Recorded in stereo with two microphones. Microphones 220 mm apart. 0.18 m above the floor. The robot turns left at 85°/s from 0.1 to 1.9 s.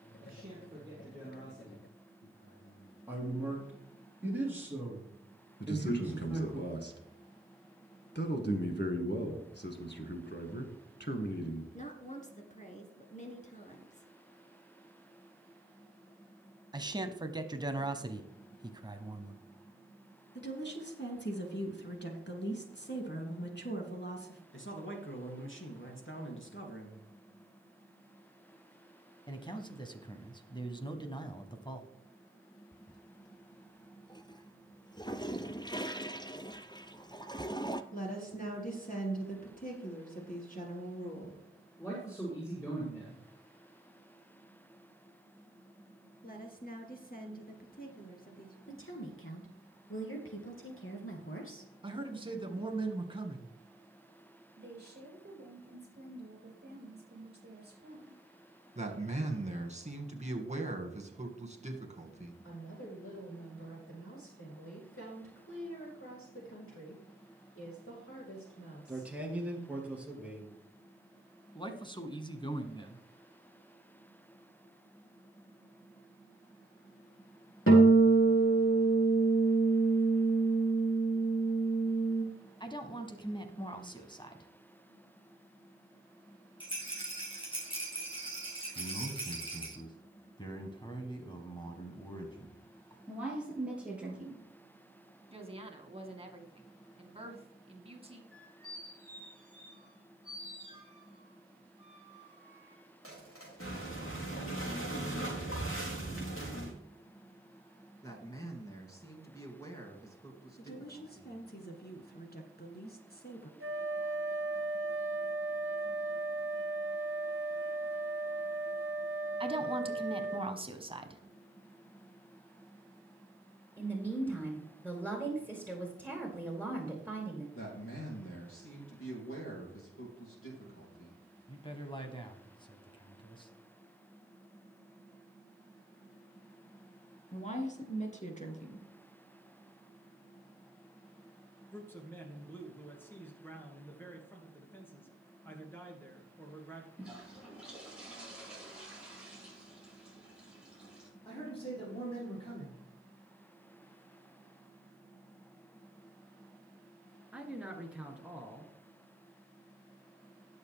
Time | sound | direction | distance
0.2 | a man speaking | 105° right | 4.5 m
3.1 | a man speaking | 10° right (ahead or behind) | 4 m
5.6 | a man speaking | 50° left (ahead or behind) | 2 m
11.7 | a woman speaking | 35° left (ahead or behind) | 2 m
16.7 | a man speaking | 20° right (ahead or behind) | 1.0 m
20.4 | a woman speaking | 55° left (ahead or behind) | 2.5 m
24.5 | a man speaking | 60° left (ahead or behind) | 3 m
29.3 | a man speaking | 20° left (ahead or behind) | 1.2 m
32.7 | a toilet flushing | 20° left (ahead or behind) | 0.6 m
37.9 | a woman speaking | 40° left (ahead or behind) | 4.5 m
41.8 | a man speaking | 15° left (ahead or behind) | 4.5 m
46.2 | a woman speaking | 40° left (ahead or behind) | 2.5 m
48.7 | a woman speaking | 70° left (ahead or behind) | 3.5 m
51.8 | a man speaking | 25° right (ahead or behind) | 2 m
54.6 | a woman speaking | 50° right (ahead or behind) | 4 m
58.8 | a man speaking | 30° right (ahead or behind) | 2 m
62.4 | a woman speaking | 70° left (ahead or behind) | 6 m
68.9 | a man speaking | 5° right (ahead or behind) | 3.5 m
71.5 | a man speaking | 20° left (ahead or behind) | 1.5 m
77.7 | a guitar | 65° left (ahead or behind) | 4 m
82.6 | a woman speaking | 20° left (ahead or behind) | 1.1 m
86.6 | a rattle | 25° left (ahead or behind) | 3.5 m
88.8 | a man speaking | 20° left (ahead or behind) | 1.5 m
93.1 | a woman speaking | 5° right (ahead or behind) | 3.5 m
95.3 | a woman speaking | 25° right (ahead or behind) | 2.0 m
98.3 | a squeak | 75° left (ahead or behind) | 6 m
103.6 | breathing | 70° left (ahead or behind) | 4 m
108.0 | a man speaking | 15° left (ahead or behind) | 2.5 m
110.6 | a woman speaking | 45° left (ahead or behind) | 2 m
113.6 | a flute | 70° right (ahead or behind) | 0.8 m
119.4 | a woman speaking | 25° right (ahead or behind) | 1.3 m
123.8 | a woman speaking | 5° left (ahead or behind) | 3.5 m
127.5 | a man speaking | 75° left (ahead or behind) | 5 m
131.5 | a man speaking | 20° left (ahead or behind) | 1.4 m
137.3 | a woman speaking | 35° left (ahead or behind) | 2.5 m
141.7 | a man speaking | 10° left (ahead or behind) | 3 m
147.0 | a toilet flushing | 5° right (ahead or behind) | 5 m
151.2 | a man speaking | 25° left (ahead or behind) | 6.5 m
157.3 | a man speaking | 5° right (ahead or behind) | 2.5 m